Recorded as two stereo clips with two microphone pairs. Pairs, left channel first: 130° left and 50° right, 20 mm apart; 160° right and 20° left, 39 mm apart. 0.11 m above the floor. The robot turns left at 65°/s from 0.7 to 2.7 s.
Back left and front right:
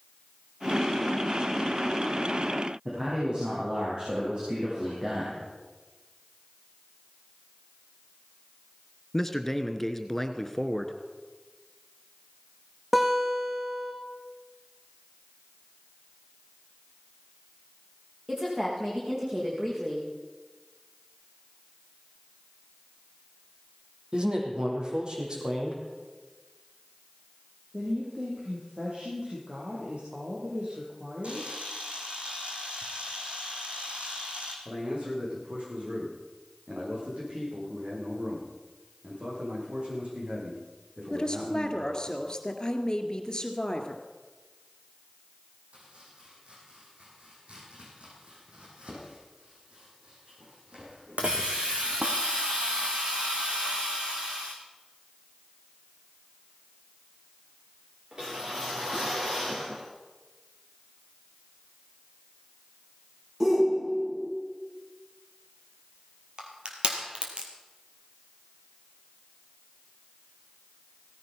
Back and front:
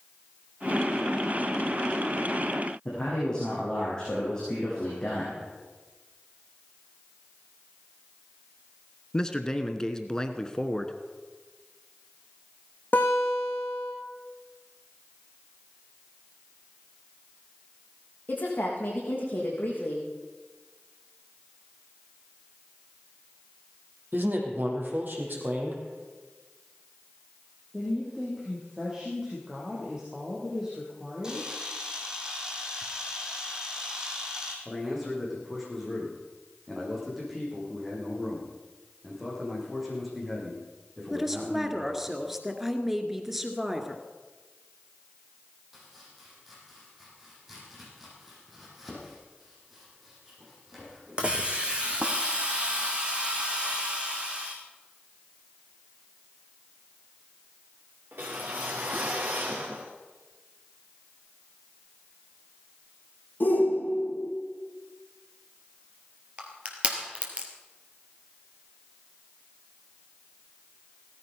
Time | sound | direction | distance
2.9 | a man speaking | 90° right | 6 m
9.1 | a man speaking | 175° left | 1.1 m
12.9 | a guitar | 125° right | 6 m
18.3 | a woman speaking | 120° right | 6.5 m
24.1 | a man speaking | 10° right | 4 m
27.7 | a woman speaking | 55° right | 5 m
31.2 | a camera shutter | 50° right | 3 m
34.6 | a man speaking | 65° right | 8 m
41.1 | a woman speaking | 100° left | 1.8 m
45.7 | chopping | 65° right | 6.5 m
51.2 | a hiss | 40° right | 2.5 m
58.1 | a whoosh | straight ahead | 4 m
63.4 | a shout | 125° right | 5 m
66.4 | crushing | 30° right | 2.5 m